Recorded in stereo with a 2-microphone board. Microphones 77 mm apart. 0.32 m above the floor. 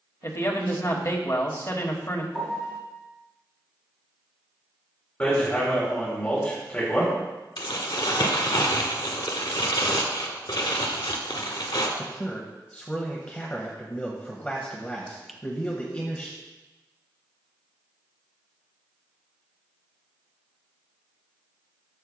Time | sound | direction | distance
0.2 | a man speaking | 40° left (ahead or behind) | 1.4 m
2.3 | a piano | 15° left (ahead or behind) | 1.9 m
5.2 | hammering | 20° left (ahead or behind) | 3.5 m
7.6 | crumpling | 80° left | 1.3 m
12.0 | a man speaking | 20° left (ahead or behind) | 1.3 m
15.3 | a finger snap | centre (ahead or behind) | 0.9 m